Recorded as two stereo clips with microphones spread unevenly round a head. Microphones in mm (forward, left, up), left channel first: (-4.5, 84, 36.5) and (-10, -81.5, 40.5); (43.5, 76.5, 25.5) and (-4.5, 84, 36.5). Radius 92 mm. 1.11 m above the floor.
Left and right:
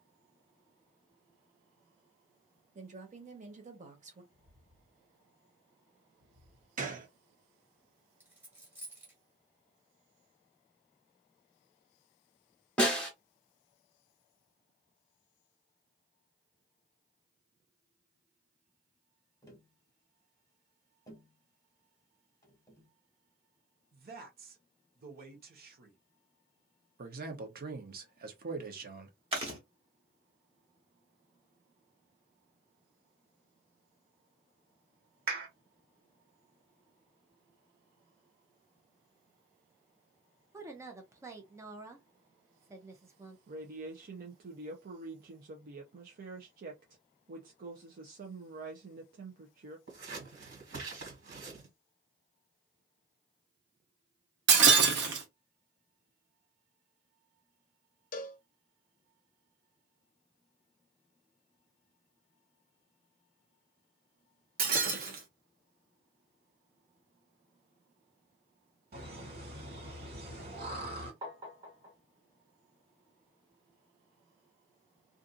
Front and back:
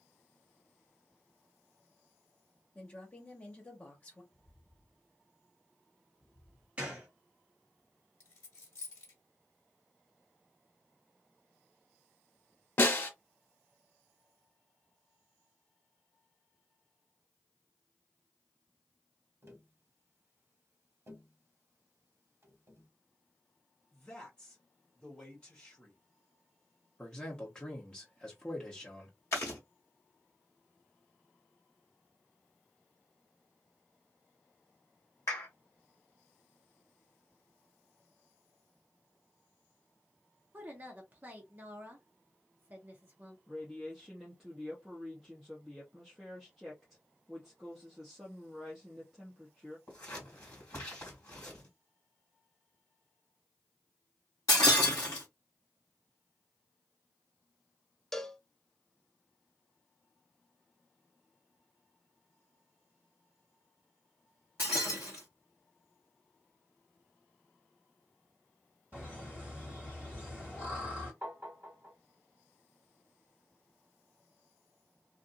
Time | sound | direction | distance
2.8 | a woman speaking | 55° right | 1.1 m
4.3 | footsteps | 130° right | 1.9 m
6.8 | a gunshot | 115° right | 1.0 m
8.2 | a dropped coin | 20° right | 1.0 m
12.8 | a snare drum | 10° left | 1.0 m
19.4 | tapping | 155° left | 1.3 m
23.9 | a man speaking | 75° right | 1.2 m
27.0 | a man speaking | 75° right | 0.9 m
29.3 | chewing | 45° right | 0.8 m
35.3 | a clap | 55° right | 1.0 m
40.5 | a woman speaking | 150° right | 0.6 m
43.5 | a woman speaking | 95° right | 0.7 m
49.9 | scissors | 75° right | 1.7 m
54.5 | breaking glass | 65° right | 0.8 m
58.1 | a cowbell | 65° left | 0.6 m
64.6 | breaking glass | 125° right | 0.8 m
68.9 | laughter | 125° right | 1.8 m
71.2 | tapping | 155° right | 1.0 m